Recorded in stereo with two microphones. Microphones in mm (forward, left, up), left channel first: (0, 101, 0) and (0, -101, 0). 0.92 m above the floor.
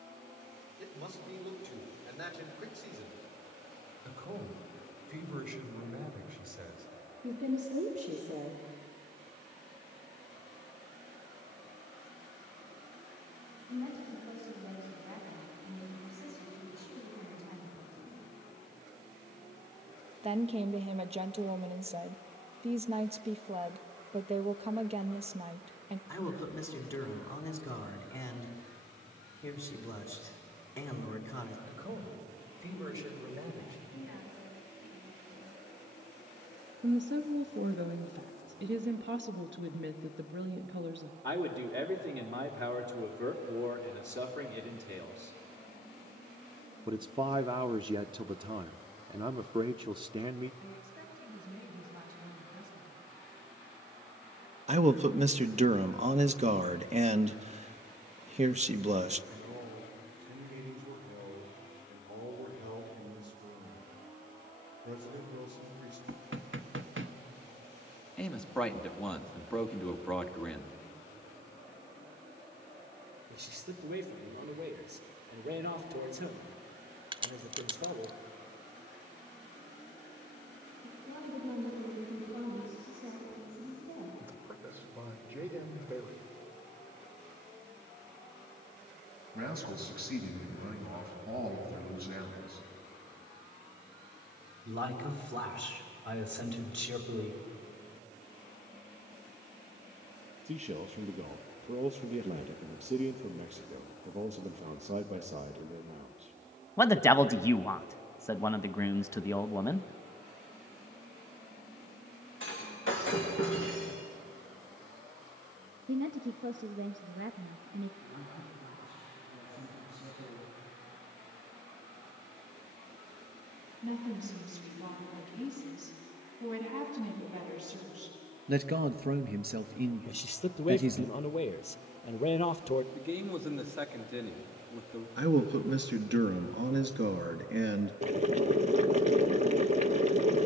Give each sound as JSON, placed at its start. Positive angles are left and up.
{"t": 0.8, "sound": "a man speaking", "side_deg": -65, "distance_m": 4.0}
{"t": 4.0, "sound": "a man speaking", "side_deg": -45, "distance_m": 3.5}
{"t": 7.2, "sound": "a woman speaking", "side_deg": -40, "distance_m": 2.5}
{"t": 13.7, "sound": "a woman speaking", "side_deg": -50, "distance_m": 9.0}
{"t": 20.2, "sound": "a woman speaking", "side_deg": -30, "distance_m": 1.0}
{"t": 26.1, "sound": "a man speaking", "side_deg": 15, "distance_m": 4.0}
{"t": 31.7, "sound": "a man speaking", "side_deg": -20, "distance_m": 6.0}
{"t": 33.9, "sound": "a woman speaking", "side_deg": -60, "distance_m": 7.5}
{"t": 36.8, "sound": "a woman speaking", "side_deg": -65, "distance_m": 1.5}
{"t": 41.2, "sound": "a man speaking", "side_deg": -60, "distance_m": 2.5}
{"t": 46.9, "sound": "a man speaking", "side_deg": -25, "distance_m": 0.6}
{"t": 50.6, "sound": "a woman speaking", "side_deg": -45, "distance_m": 8.5}
{"t": 54.7, "sound": "a man speaking", "side_deg": -35, "distance_m": 0.8}
{"t": 59.3, "sound": "a man speaking", "side_deg": -60, "distance_m": 2.5}
{"t": 66.1, "sound": "knocking", "side_deg": -75, "distance_m": 1.1}
{"t": 68.2, "sound": "a man speaking", "side_deg": 5, "distance_m": 1.6}
{"t": 73.3, "sound": "a man speaking", "side_deg": -55, "distance_m": 2.5}
{"t": 77.1, "sound": "a crack", "side_deg": -25, "distance_m": 0.6}
{"t": 80.8, "sound": "a woman speaking", "side_deg": -80, "distance_m": 6.0}
{"t": 84.2, "sound": "a man speaking", "side_deg": -10, "distance_m": 3.0}
{"t": 89.3, "sound": "a man speaking", "side_deg": -45, "distance_m": 6.0}
{"t": 94.7, "sound": "a man speaking", "side_deg": -65, "distance_m": 4.0}
{"t": 100.5, "sound": "a man speaking", "side_deg": -35, "distance_m": 1.1}
{"t": 106.8, "sound": "a man speaking", "side_deg": 15, "distance_m": 0.8}
{"t": 112.4, "sound": "breaking glass", "side_deg": -75, "distance_m": 6.5}
{"t": 115.9, "sound": "a woman speaking", "side_deg": -65, "distance_m": 0.9}
{"t": 118.0, "sound": "a man speaking", "side_deg": -60, "distance_m": 7.0}
{"t": 123.8, "sound": "a woman speaking", "side_deg": -35, "distance_m": 8.5}
{"t": 128.5, "sound": "a man speaking", "side_deg": -50, "distance_m": 0.7}
{"t": 130.1, "sound": "a man speaking", "side_deg": 30, "distance_m": 0.5}
{"t": 132.9, "sound": "a man speaking", "side_deg": -10, "distance_m": 2.0}
{"t": 135.2, "sound": "a man speaking", "side_deg": -60, "distance_m": 1.0}
{"t": 138.0, "sound": "boiling", "side_deg": -35, "distance_m": 1.0}